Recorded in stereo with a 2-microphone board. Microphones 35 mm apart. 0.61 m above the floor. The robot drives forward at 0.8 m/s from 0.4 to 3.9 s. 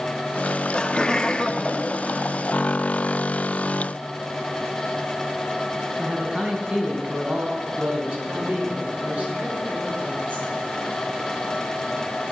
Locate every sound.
0.7 s laughter: 20° left (ahead or behind), 1.0 m; by 2.7 s 15° left (ahead or behind), 1.5 m
6.0 s a man speaking: 35° right (ahead or behind), 4.5 m
8.3 s a woman speaking: 65° right (ahead or behind), 7.5 m